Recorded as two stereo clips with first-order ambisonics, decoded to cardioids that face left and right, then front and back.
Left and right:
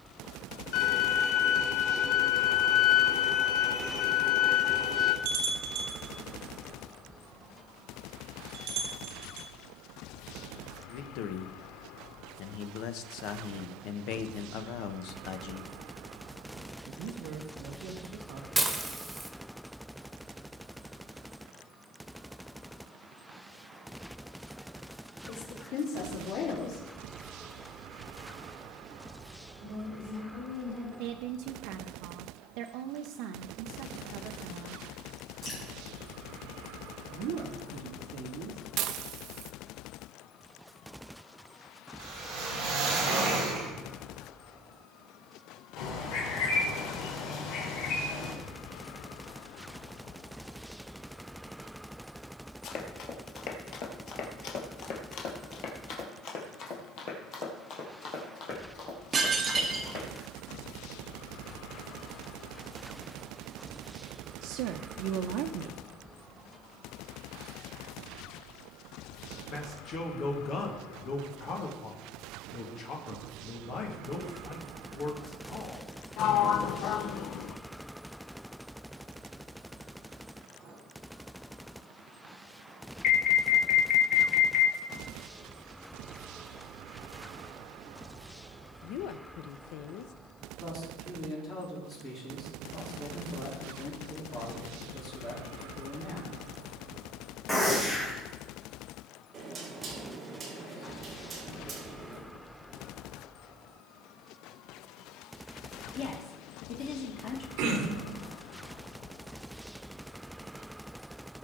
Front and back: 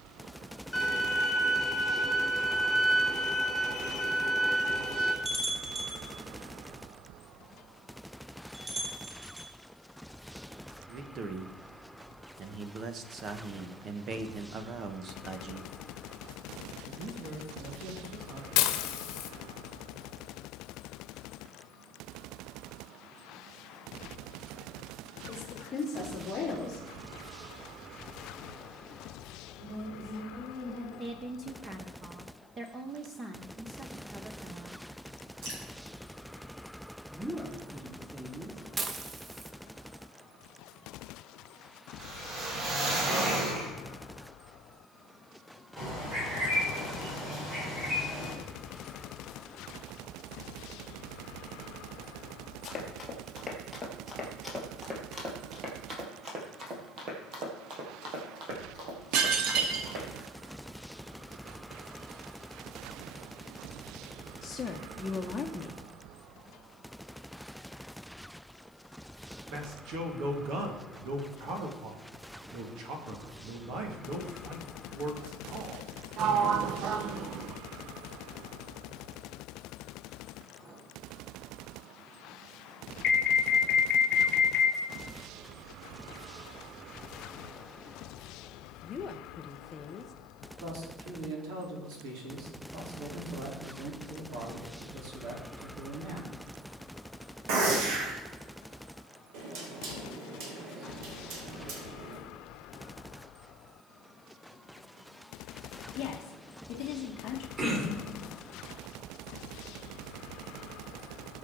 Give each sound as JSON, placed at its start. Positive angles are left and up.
{"t": 0.7, "sound": "a violin", "azimuth_deg": 80, "distance_m": 1.5}
{"t": 5.2, "sound": "a bell", "azimuth_deg": -110, "distance_m": 2.5}
{"t": 10.9, "sound": "a man speaking", "azimuth_deg": 120, "distance_m": 1.0}
{"t": 16.9, "sound": "a man speaking", "azimuth_deg": -125, "distance_m": 1.3}
{"t": 18.6, "sound": "dishes clattering", "azimuth_deg": -5, "distance_m": 0.9}
{"t": 25.3, "sound": "a woman speaking", "azimuth_deg": 65, "distance_m": 3.5}
{"t": 29.6, "sound": "a woman speaking", "azimuth_deg": -125, "distance_m": 6.0}
{"t": 31.0, "sound": "a woman speaking", "azimuth_deg": -110, "distance_m": 0.7}
{"t": 35.4, "sound": "dripping", "azimuth_deg": 155, "distance_m": 4.0}
{"t": 37.1, "sound": "a woman speaking", "azimuth_deg": -100, "distance_m": 2.5}
{"t": 38.8, "sound": "dishes clattering", "azimuth_deg": -110, "distance_m": 0.7}
{"t": 42.0, "sound": "a whoosh", "azimuth_deg": -130, "distance_m": 5.5}
{"t": 45.8, "sound": "a bird", "azimuth_deg": 110, "distance_m": 3.5}
{"t": 52.6, "sound": "running footsteps", "azimuth_deg": 60, "distance_m": 2.0}
{"t": 59.1, "sound": "dishes clattering", "azimuth_deg": -165, "distance_m": 1.3}
{"t": 64.4, "sound": "a woman speaking", "azimuth_deg": -75, "distance_m": 0.7}
{"t": 69.5, "sound": "a man speaking", "azimuth_deg": 140, "distance_m": 2.0}
{"t": 76.2, "sound": "a sliding door", "azimuth_deg": 135, "distance_m": 0.7}
{"t": 80.6, "sound": "a clink", "azimuth_deg": -120, "distance_m": 6.5}
{"t": 83.0, "sound": "an alarm", "azimuth_deg": 50, "distance_m": 1.6}
{"t": 88.8, "sound": "a woman speaking", "azimuth_deg": 65, "distance_m": 0.7}
{"t": 90.6, "sound": "a man speaking", "azimuth_deg": 155, "distance_m": 3.5}
{"t": 97.5, "sound": "a gunshot", "azimuth_deg": 165, "distance_m": 2.5}
{"t": 99.3, "sound": "knocking", "azimuth_deg": -160, "distance_m": 3.0}
{"t": 106.0, "sound": "a woman speaking", "azimuth_deg": 45, "distance_m": 1.3}
{"t": 107.6, "sound": "throat clearing", "azimuth_deg": -115, "distance_m": 2.5}